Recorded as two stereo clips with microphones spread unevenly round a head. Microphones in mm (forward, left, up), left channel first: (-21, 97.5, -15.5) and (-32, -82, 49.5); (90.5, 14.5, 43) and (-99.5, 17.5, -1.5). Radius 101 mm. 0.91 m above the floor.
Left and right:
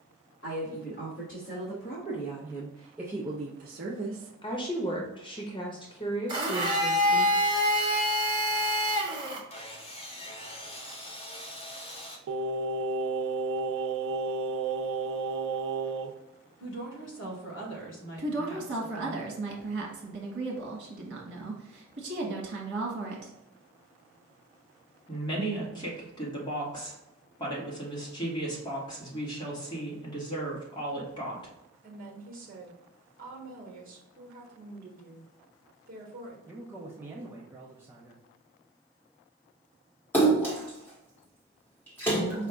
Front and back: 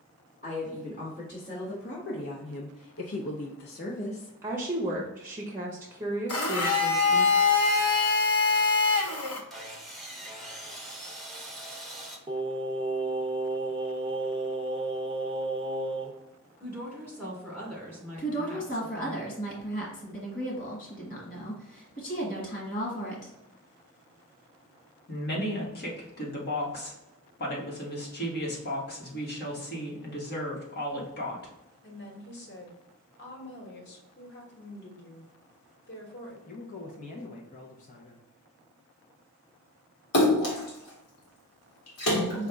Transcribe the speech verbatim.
I have even offered to settle the property on him if he will leave the service. As she worked, she cast curious glances. Who adorned herself for others might. To adorn herself for others might perhaps have been agreeable, she did not know, but she had no time at all for it. Many a kick did the box, but it was a mischievous box, as we shall see, and deserved all it got. And then he said, Ah, Melius, who hath wounded you? Therefore... You will go with me anyway, growled Simon.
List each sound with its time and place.
0.4 s a woman speaking: 50° left, 1.8 m; by 4.3 s 70° right, 0.9 m
4.4 s a woman speaking: 115° left, 0.8 m
6.3 s a blender: 20° right, 1.1 m
9.5 s sawing: 100° left, 0.9 m
12.3 s singing: 120° right, 0.5 m
16.6 s a woman speaking: 80° left, 2.5 m
18.2 s a woman speaking: 55° right, 1.6 m
25.1 s a woman speaking: 35° left, 1.6 m
31.8 s a woman speaking: 40° right, 1.2 m
36.5 s a man speaking: 15° left, 0.8 m
40.1 s a splash: 5° left, 1.1 m